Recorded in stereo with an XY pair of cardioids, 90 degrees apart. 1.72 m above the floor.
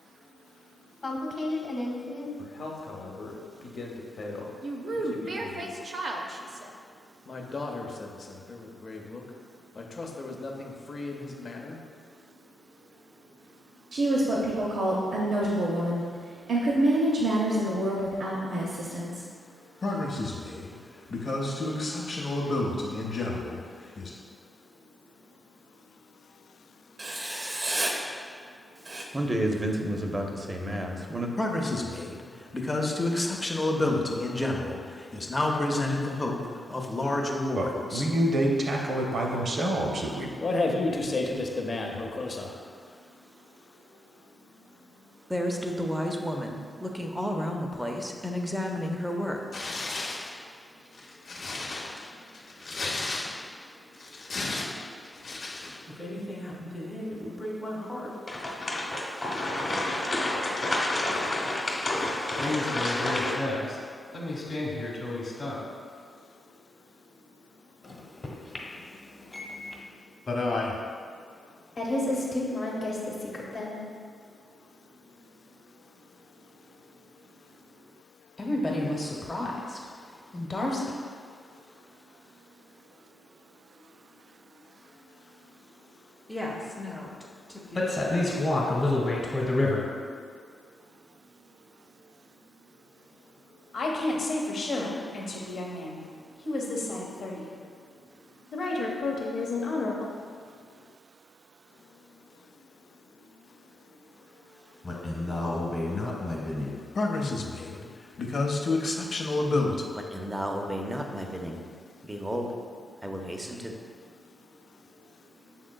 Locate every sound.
1.0 s a woman speaking: 20° left, 1.2 m
2.4 s a man speaking: 50° left, 0.8 m
4.6 s a woman speaking: 55° right, 0.5 m
7.2 s a man speaking: 35° left, 0.6 m
13.9 s a woman speaking: 60° right, 0.6 m
19.8 s a man speaking: 40° left, 0.6 m
27.0 s writing: 45° right, 0.8 m
29.1 s a man speaking: 25° right, 0.6 m
31.4 s a man speaking: 15° left, 0.6 m
37.5 s a man speaking: 60° right, 0.7 m
40.4 s a man speaking: 35° left, 0.7 m
45.3 s a woman speaking: 10° right, 0.5 m
49.5 s tearing paper: 50° left, 0.8 m
55.9 s a man speaking: 5° left, 1.0 m
58.3 s a rattle: 25° left, 1.0 m
62.4 s a man speaking: 45° left, 1.1 m
67.8 s a microwave: 25° left, 1.1 m
70.3 s a man speaking: 35° left, 0.8 m
71.8 s a woman speaking: 35° left, 1.0 m
78.4 s a woman speaking: 20° left, 1.1 m
86.3 s a woman speaking: 5° left, 0.6 m
87.8 s a man speaking: 25° left, 1.3 m
93.7 s a woman speaking: 55° left, 0.9 m
98.5 s a woman speaking: 50° left, 0.6 m
104.8 s a man speaking: 20° left, 1.3 m
107.0 s a man speaking: 45° left, 0.6 m
109.9 s a man speaking: 15° right, 0.5 m